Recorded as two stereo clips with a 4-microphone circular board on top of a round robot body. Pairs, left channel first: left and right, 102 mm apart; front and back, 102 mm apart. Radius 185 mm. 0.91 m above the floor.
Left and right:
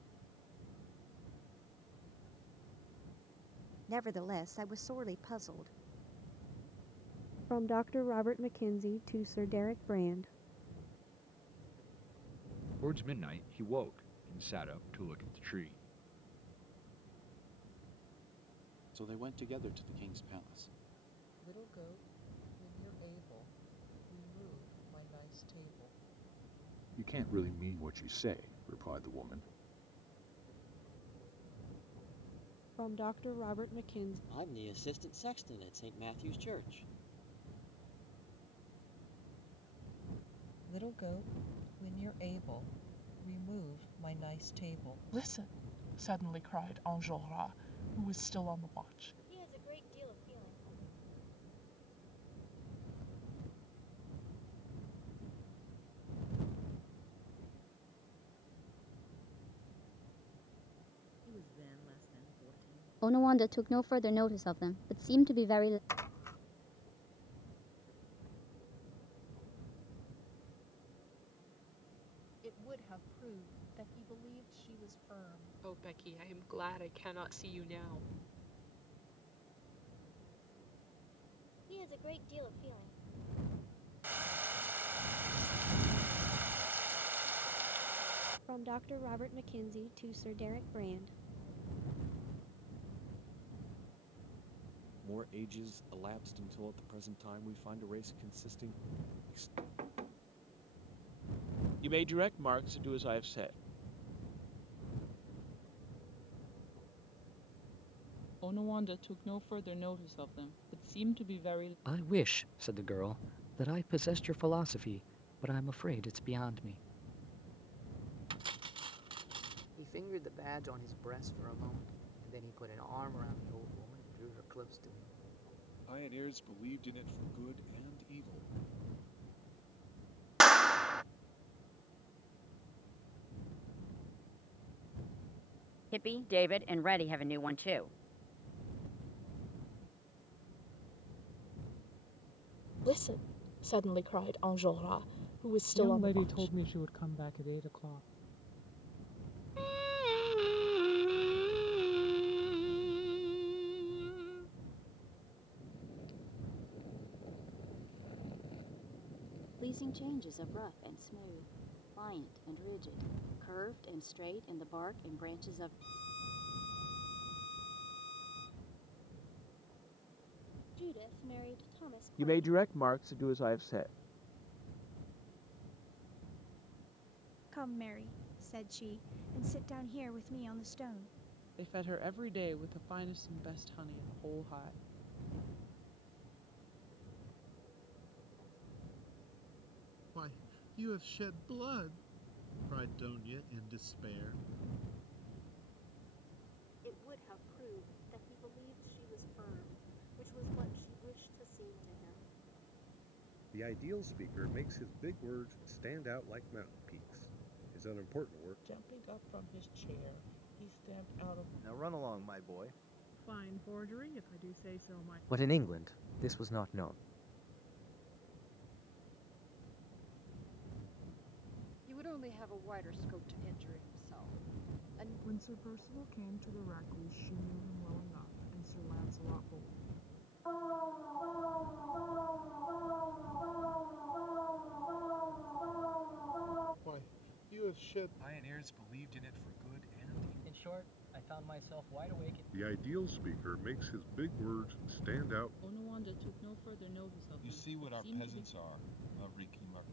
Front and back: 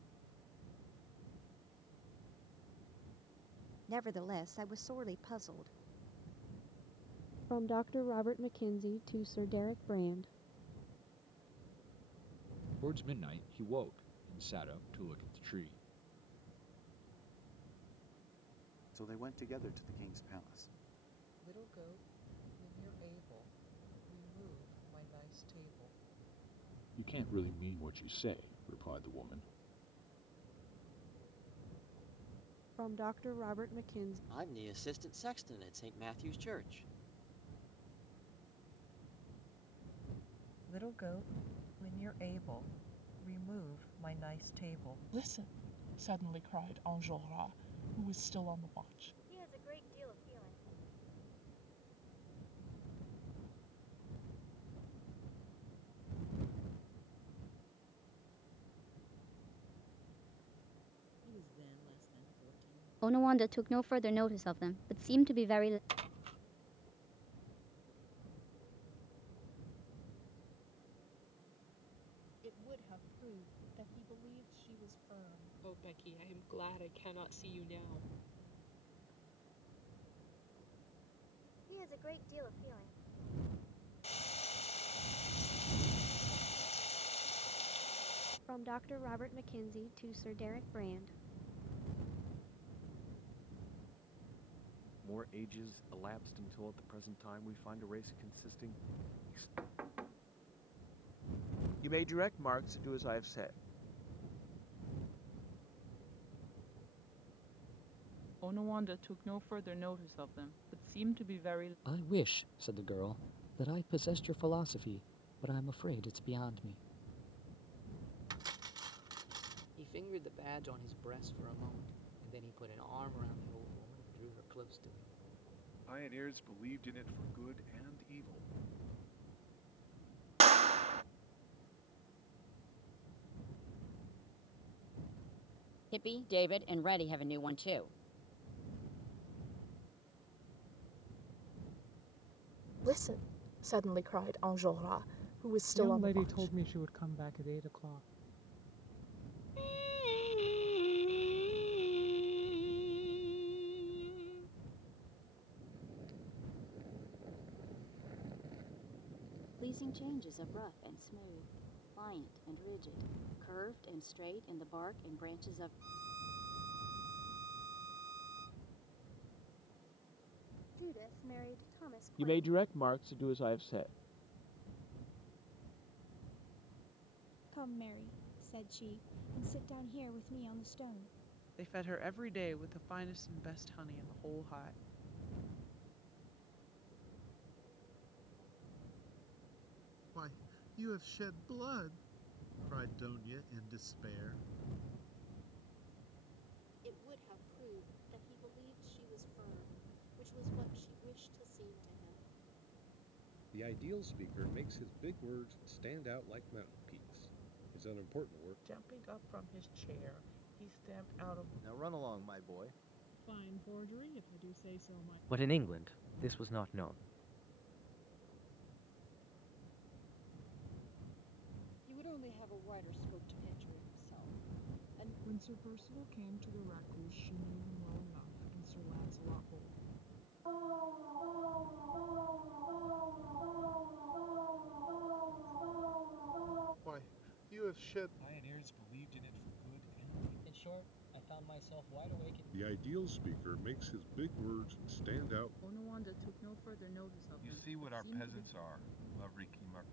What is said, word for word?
Nevertheless, I was sorely puzzled. From Doctor Robert Mackenzie to Sir Derek Brand. Towards midnight, he woke and sat up to look at the tree. So they went together to the king's palace. Little goat, when you're able, remove my nice table. You can't really mean what you say, replied the woman. From Doctor Robert Mackenzie. I'm the assistant sexton at Saint Matthew's Church. Little goat, when you're able, remove my nice table. Listen, suddenly cried Enjolras, who was still on the watch. He has a great deal of feeling. He was then less than fourteen. Onawandah took no further notice of them, but seemed to be very... It would have proved that he believed she was firm. Oh, Becky, I am glad I cannot see you now. He has a great deal of feeling. From Doctor Robert Mackenzie to Sir Derek Brand. More ages elapsed until at the present time we find a race consisting... You may direct Marks to do as I have said. Onawandah took no further notice of them, but seemed to be very... I wish, said the girl, that I possessed your philosophy, but I'm afraid it's beyond me. He fingered the badge on his breast for a moment, and then he put an arm around the old woman and drew her close to him. Pioneers believed in it for good and evil. Hippy, David, and Reddy have a new one, too. Listen, suddenly cried Enjolras, who was still on the watch. The young lady told me she would come back at eight o'clock. Pleasing changes of rough and smooth, pliant and rigid, curved and straight in the bark and branches of... Judith married Thomas Quinn. You may direct Marks to do as I have said. Come, Mary, said she, and sit down here with me on the stone. They fed her every day with the finest and best honey in the whole hive. Why, you have shed blood, cried Donia in despair. It would have proved that he believed she was firm, which was what she wished to seem to him. The ideal speaker makes his big words stand out like mountain peaks. His unimportant work... Jumping up from his chair, he stamped out of... Now run along, my boy. Fine forgery, if I do say so myself. But in England, this was not known. He would only have a wider scope to injure himself. And when Sir Percival came to the recluse, she knew him well enough, and Sir Lancelot bold. Why, you have shed... Pioneers believed in it for good and... In short, I found myself wide awake. The ideal speaker makes his big words stand out. Onawandah took no further notice of them. You see what our peasants are, Maverick Mark.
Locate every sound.
3.9 s a woman speaking: 140° right
7.5 s a woman speaking: 30° left
12.8 s a man speaking: 165° right
18.9 s a man speaking: 60° right
21.4 s a woman speaking: 135° left
27.0 s a man speaking: 35° right
32.8 s a woman speaking: 125° left
34.3 s a man speaking: 90° left
40.7 s a woman speaking: 70° left
45.1 s a woman speaking: 175° left
49.3 s a woman speaking: 70° left
61.2 s a woman speaking: 160° right
63.0 s a woman speaking: 80° left
65.9 s dishes clattering: 155° left
72.4 s a woman speaking: straight behind
75.6 s a woman speaking: 5° right
81.7 s a woman speaking: 65° left
84.0 s frying: 15° right
88.5 s a woman speaking: 80° right
95.0 s a man speaking: 75° right
99.6 s knocking: 105° right
101.8 s a man speaking: 60° right
108.4 s a woman speaking: 110° left
111.8 s a man speaking: 10° left
118.3 s cutlery clinking: 130° right
119.8 s a man speaking: 150° right
125.9 s a man speaking: 75° left
130.4 s a clap: 175° right
135.9 s a woman speaking: 20° left
142.8 s a woman speaking: 120° left
145.8 s a woman speaking: 130° left
149.6 s singing: straight ahead
155.6 s snoring: 130° left
159.6 s a woman speaking: 45° left
165.8 s a violin: 120° left
170.8 s a woman speaking: 60° left
172.2 s a man speaking: 35° left
177.5 s a woman speaking: 5° left
181.6 s a woman speaking: 85° right
190.2 s a man speaking: 125° right
196.8 s a woman speaking: 160° left
203.5 s a man speaking: 155° right
208.7 s a woman speaking: 100° left
211.6 s a man speaking: 145° right
213.1 s a woman speaking: 20° left
215.3 s a man speaking: 60° left
221.9 s a woman speaking: 10° right
225.2 s a woman speaking: 155° left
230.4 s an alarm: 170° left
236.8 s a man speaking: 85° left
238.2 s a man speaking: 5° right
240.4 s a man speaking: 15° right
242.5 s a man speaking: 165° right
245.6 s a woman speaking: 60° left
247.4 s a man speaking: 75° left